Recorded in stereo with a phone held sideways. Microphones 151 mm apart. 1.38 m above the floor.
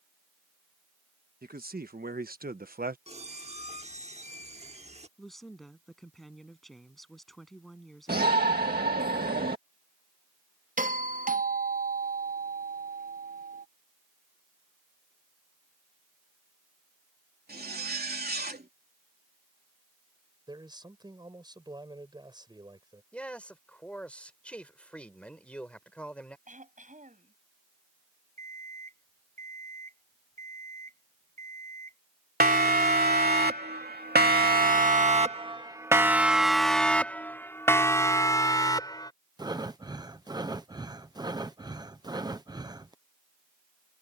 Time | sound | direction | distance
1.4 | a man speaking | 70° right (ahead or behind) | ?
3.1 | a squeak | 45° right (ahead or behind) | ?
5.2 | a woman speaking | centre (ahead or behind) | ?
8.1 | a shout | 80° right | ?
10.8 | a doorbell | 60° right (ahead or behind) | ?
17.5 | a zipper | 75° right (ahead or behind) | ?
20.5 | a man speaking | 25° right (ahead or behind) | ?
23.1 | a man speaking | 5° left (ahead or behind) | ?
26.5 | throat clearing | 55° right (ahead or behind) | ?
28.4 | an alarm clock | 55° right (ahead or behind) | ?
32.4 | a siren | 70° right (ahead or behind) | ?
39.4 | breathing | 25° right (ahead or behind) | ?